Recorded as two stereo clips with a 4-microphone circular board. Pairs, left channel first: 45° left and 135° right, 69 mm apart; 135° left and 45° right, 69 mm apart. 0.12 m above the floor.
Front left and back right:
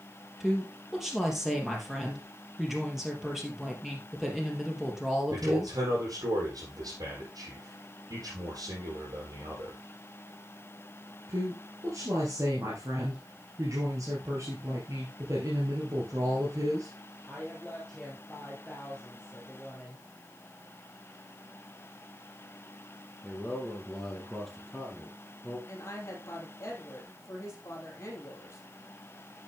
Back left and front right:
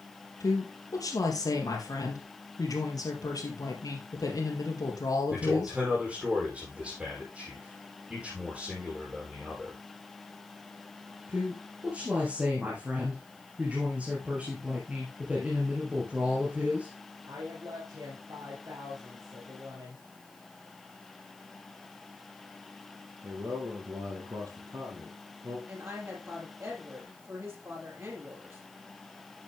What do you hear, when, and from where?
0.4 s a woman speaking: 140° left, 3 m
5.3 s a man speaking: 120° right, 5 m
11.3 s a woman speaking: 115° right, 2.5 m
17.3 s a woman speaking: 35° right, 2.5 m
23.2 s a man speaking: 40° right, 4 m
25.7 s a woman speaking: straight ahead, 3 m